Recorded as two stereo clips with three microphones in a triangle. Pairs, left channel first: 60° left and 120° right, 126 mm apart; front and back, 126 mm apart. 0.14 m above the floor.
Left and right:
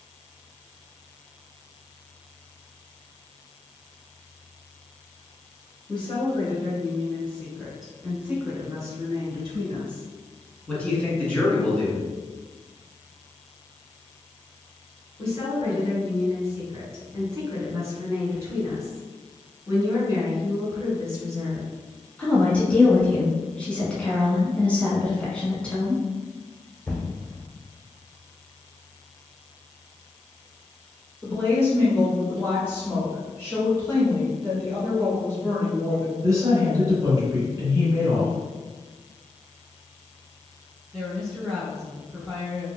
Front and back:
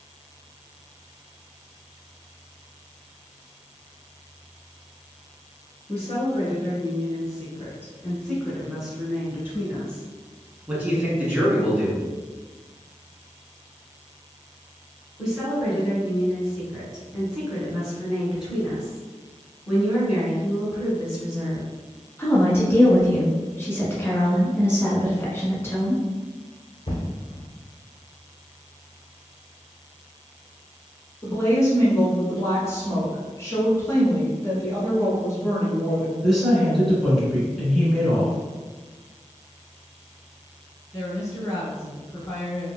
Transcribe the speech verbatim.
We celebrated our union in secret, and secret it must remain between us. What do you think the jury will do? We celebrated our union in secret, and secret it must remain between us. When you are married, you will approve this reserve. "How am I to deal with you?" she said to Caroline in a sad but affectionate tone. The blaze mingled with the black smoke showed plainly that the other boat was burning more than... This I handed to Bunderby, and he made off. They were Mister Robinson, proprietor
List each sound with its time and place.
5.9 s a woman speaking: 20° left, 1.6 m; by 10.0 s 120° right, 1.6 m
10.7 s a man speaking: 125° left, 1.1 m
15.2 s a woman speaking: 105° right, 1.4 m
22.2 s a woman speaking: straight ahead, 1.1 m
26.9 s an explosion: 10° right, 1.2 m
31.2 s a woman speaking: 20° left, 1.7 m
36.2 s a woman speaking: 90° right, 1.4 m
40.9 s a woman speaking: 25° right, 1.2 m